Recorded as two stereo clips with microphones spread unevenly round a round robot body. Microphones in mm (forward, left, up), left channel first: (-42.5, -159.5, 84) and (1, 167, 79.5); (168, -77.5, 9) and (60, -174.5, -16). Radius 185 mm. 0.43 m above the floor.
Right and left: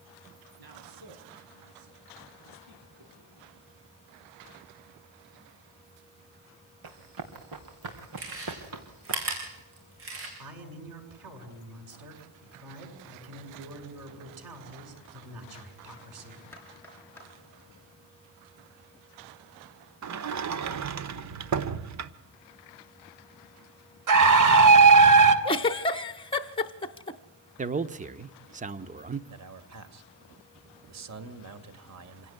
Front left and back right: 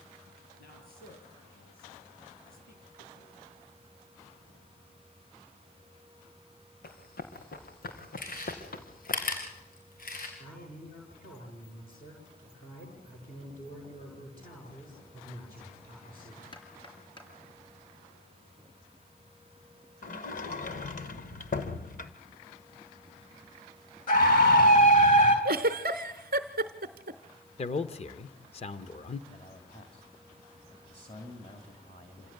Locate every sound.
0.6 s a man speaking: 65° left, 6.5 m; by 3.4 s 35° left, 7 m
6.8 s running footsteps: 60° left, 4.5 m; by 9.2 s 30° left, 4.5 m
8.2 s chewing: 30° left, 7 m
10.4 s a man speaking: 110° left, 7 m
16.5 s knocking: 15° right, 6 m
20.0 s a sliding door: 75° left, 1.2 m
24.1 s a scream: 90° left, 3 m
25.4 s a giggle: 170° right, 0.7 m
27.6 s a man speaking: 35° left, 0.9 m
29.3 s a man speaking: 110° left, 2 m